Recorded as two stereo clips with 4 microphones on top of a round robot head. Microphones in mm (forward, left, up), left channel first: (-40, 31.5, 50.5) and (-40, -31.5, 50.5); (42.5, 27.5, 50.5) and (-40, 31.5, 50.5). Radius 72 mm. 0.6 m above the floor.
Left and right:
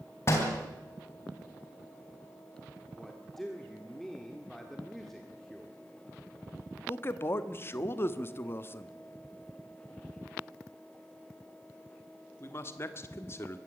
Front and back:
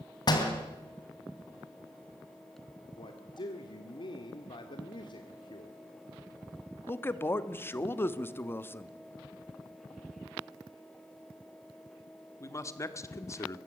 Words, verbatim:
What do you mean by the music cure? Look at Barton's shoulders, Mister Wilson. We must next consider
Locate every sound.
0.3 s a door slam: 35° left, 3.5 m
3.0 s a man speaking: straight ahead, 1.6 m
6.9 s a man speaking: 50° left, 1.2 m
12.4 s a man speaking: 45° left, 1.6 m